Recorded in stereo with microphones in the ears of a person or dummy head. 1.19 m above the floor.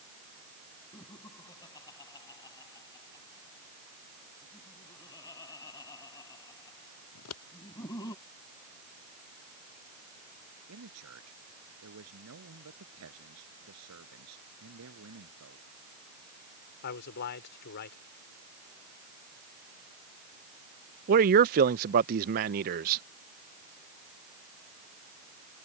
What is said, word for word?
In the church, there was no one but the peasants, the servants, and their womenfolk. I was obliged to write. What are your feelings about these man-eaters?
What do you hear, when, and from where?
0.9 s laughter: 30° left (ahead or behind)
7.2 s scissors: 85° left
10.7 s a man speaking: 85° right
16.8 s a man speaking: 50° left (ahead or behind)
21.1 s a man speaking: 40° right (ahead or behind)